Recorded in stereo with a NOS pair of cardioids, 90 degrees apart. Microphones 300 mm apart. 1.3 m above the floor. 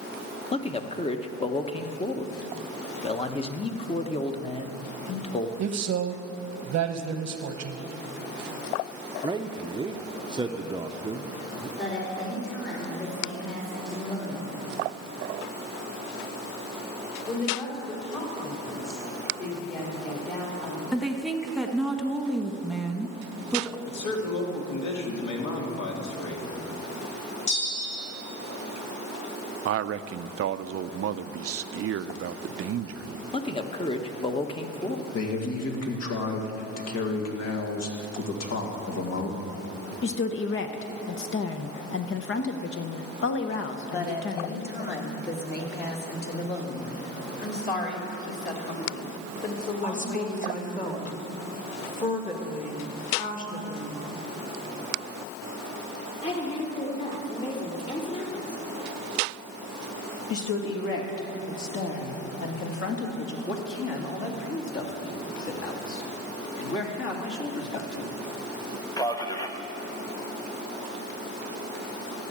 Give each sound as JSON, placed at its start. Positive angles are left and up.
{"t": 0.5, "sound": "a man speaking", "azimuth_deg": 20, "distance_m": 1.1}
{"t": 5.6, "sound": "a man speaking", "azimuth_deg": -60, "distance_m": 0.9}
{"t": 9.2, "sound": "a man speaking", "azimuth_deg": -15, "distance_m": 0.7}
{"t": 11.8, "sound": "a woman speaking", "azimuth_deg": 50, "distance_m": 4.0}
{"t": 17.2, "sound": "a woman speaking", "azimuth_deg": 30, "distance_m": 3.0}
{"t": 20.9, "sound": "a woman speaking", "azimuth_deg": 0, "distance_m": 1.5}
{"t": 23.9, "sound": "a man speaking", "azimuth_deg": 65, "distance_m": 2.5}
{"t": 27.5, "sound": "a bell", "azimuth_deg": 40, "distance_m": 1.8}
{"t": 29.6, "sound": "a man speaking", "azimuth_deg": -50, "distance_m": 0.5}
{"t": 33.3, "sound": "a man speaking", "azimuth_deg": 15, "distance_m": 1.0}
{"t": 35.1, "sound": "a man speaking", "azimuth_deg": 60, "distance_m": 1.8}
{"t": 40.0, "sound": "a woman speaking", "azimuth_deg": 45, "distance_m": 0.8}
{"t": 43.9, "sound": "a woman speaking", "azimuth_deg": 30, "distance_m": 2.0}
{"t": 47.4, "sound": "a woman speaking", "azimuth_deg": 30, "distance_m": 3.0}
{"t": 49.8, "sound": "a woman speaking", "azimuth_deg": 25, "distance_m": 2.0}
{"t": 56.2, "sound": "a woman speaking", "azimuth_deg": 25, "distance_m": 4.0}
{"t": 60.3, "sound": "a woman speaking", "azimuth_deg": 50, "distance_m": 2.5}
{"t": 63.5, "sound": "a man speaking", "azimuth_deg": 45, "distance_m": 2.5}
{"t": 69.0, "sound": "a man speaking", "azimuth_deg": 10, "distance_m": 1.4}